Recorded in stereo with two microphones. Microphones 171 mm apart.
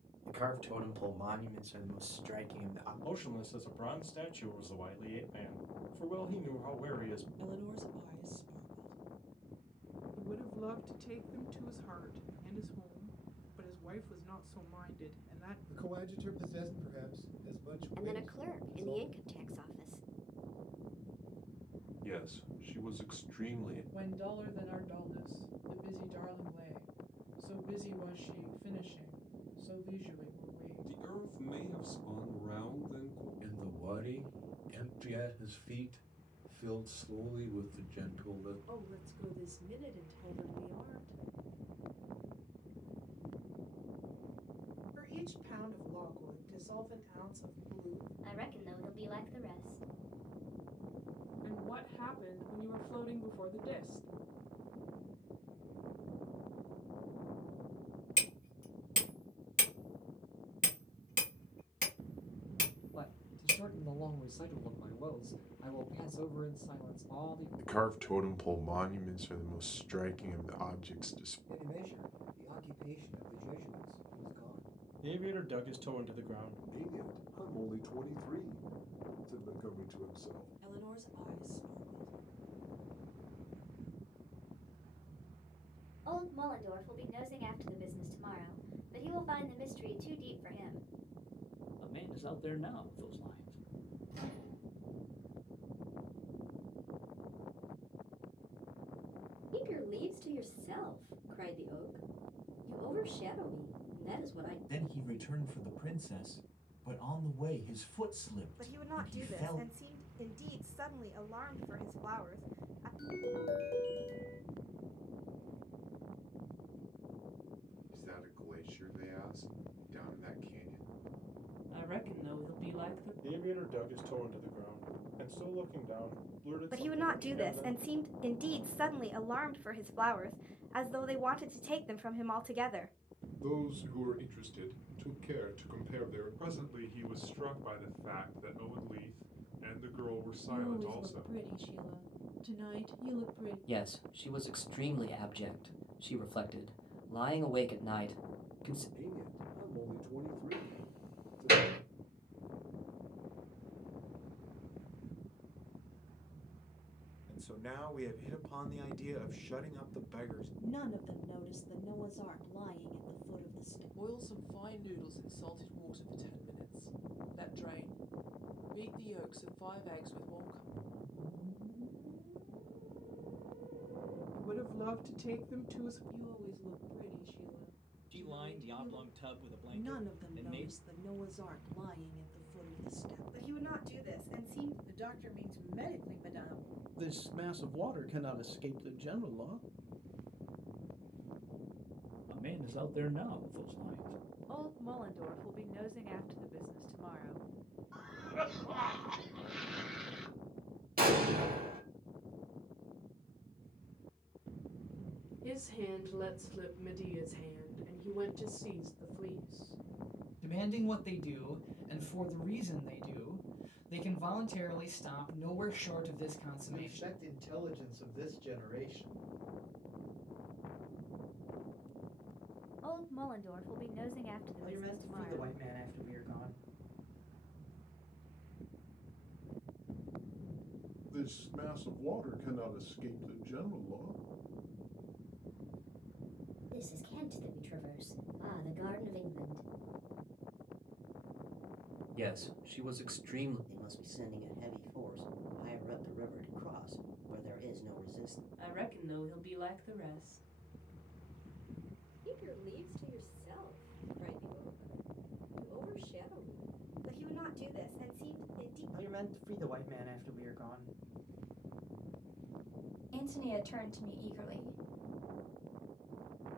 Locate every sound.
0.3 s a man speaking: 35° right (ahead or behind), 1.7 m
3.0 s a man speaking: 30° left (ahead or behind), 1.2 m
7.4 s a woman speaking: 35° right (ahead or behind), 0.7 m
10.2 s a woman speaking: centre (ahead or behind), 0.8 m
15.7 s a man speaking: 25° right (ahead or behind), 1.0 m
18.0 s a woman speaking: 5° right (ahead or behind), 0.5 m
22.0 s a man speaking: 10° left (ahead or behind), 1.1 m
23.9 s a woman speaking: 70° right (ahead or behind), 1.9 m
30.8 s a man speaking: 30° left (ahead or behind), 1.4 m
33.4 s a man speaking: 50° right (ahead or behind), 1.8 m
38.7 s a woman speaking: 40° right (ahead or behind), 1.3 m
45.0 s a woman speaking: 75° right (ahead or behind), 1.9 m
48.2 s a woman speaking: 10° left (ahead or behind), 1.4 m
51.4 s a woman speaking: 25° left (ahead or behind), 0.7 m
58.2 s hammering: 55° right (ahead or behind), 2 m
63.0 s a man speaking: 25° left (ahead or behind), 0.6 m
67.6 s a man speaking: 5° left (ahead or behind), 0.5 m
71.5 s a man speaking: 55° right (ahead or behind), 1.6 m
75.0 s a man speaking: 35° right (ahead or behind), 0.7 m
76.7 s a man speaking: 20° left (ahead or behind), 0.7 m
80.6 s a woman speaking: 65° right (ahead or behind), 1.9 m
86.0 s a woman speaking: 60° right (ahead or behind), 2.5 m
91.8 s a man speaking: 35° left (ahead or behind), 0.7 m
94.1 s a microwave: 70° right (ahead or behind), 1.6 m
99.5 s a woman speaking: 55° right (ahead or behind), 2.5 m
104.7 s a man speaking: 25° left (ahead or behind), 1.7 m
108.6 s a woman speaking: 15° right (ahead or behind), 0.6 m
113.0 s a ringtone: 60° left (ahead or behind), 0.9 m
117.9 s a man speaking: 70° right (ahead or behind), 1.5 m
121.7 s a woman speaking: 40° right (ahead or behind), 1.4 m
123.2 s a man speaking: 50° right (ahead or behind), 1.7 m
126.7 s a woman speaking: 10° right (ahead or behind), 0.5 m
133.4 s a man speaking: 50° right (ahead or behind), 1.6 m
136.4 s a man speaking: 35° right (ahead or behind), 1.3 m
140.5 s a woman speaking: 30° right (ahead or behind), 1.0 m
143.7 s a man speaking: 30° left (ahead or behind), 0.8 m
148.9 s a man speaking: 50° right (ahead or behind), 1.6 m
150.5 s a door slam: 70° right (ahead or behind), 2 m
157.3 s a man speaking: centre (ahead or behind), 0.8 m
160.6 s a woman speaking: 40° left (ahead or behind), 0.6 m
164.0 s a woman speaking: 25° left (ahead or behind), 0.7 m
170.7 s a whoosh: 45° right (ahead or behind), 0.6 m
174.3 s a woman speaking: 20° right (ahead or behind), 1.2 m
176.1 s a woman speaking: 55° right (ahead or behind), 2.5 m
178.1 s a man speaking: 35° right (ahead or behind), 0.6 m
179.7 s a woman speaking: 5° right (ahead or behind), 0.8 m
183.3 s a woman speaking: 70° right (ahead or behind), 2.5 m
184.9 s a woman speaking: 65° right (ahead or behind), 0.9 m
187.0 s a man speaking: 35° right (ahead or behind), 0.6 m
192.3 s a man speaking: 50° right (ahead or behind), 0.6 m
194.5 s a woman speaking: 10° right (ahead or behind), 0.6 m
197.9 s a cough: 5° right (ahead or behind), 0.5 m
201.0 s an explosion: 60° right (ahead or behind), 1.0 m
205.4 s a woman speaking: 20° right (ahead or behind), 1.4 m
210.4 s a man speaking: 40° left (ahead or behind), 1.1 m
216.7 s a man speaking: 30° right (ahead or behind), 1.5 m
222.8 s a woman speaking: 10° left (ahead or behind), 0.6 m
224.6 s a man speaking: 70° right (ahead or behind), 2.5 m
231.1 s a man speaking: 20° right (ahead or behind), 1.5 m
236.7 s a woman speaking: 80° right, 1.7 m
242.2 s a man speaking: 55° right (ahead or behind), 1.0 m
243.7 s a man speaking: 55° right (ahead or behind), 1.4 m
248.6 s a woman speaking: 60° right (ahead or behind), 2.5 m
252.2 s a woman speaking: 55° right (ahead or behind), 2 m
257.1 s a woman speaking: 60° right (ahead or behind), 2 m
258.9 s a man speaking: 20° right (ahead or behind), 1.1 m
263.1 s a woman speaking: 20° left (ahead or behind), 1.4 m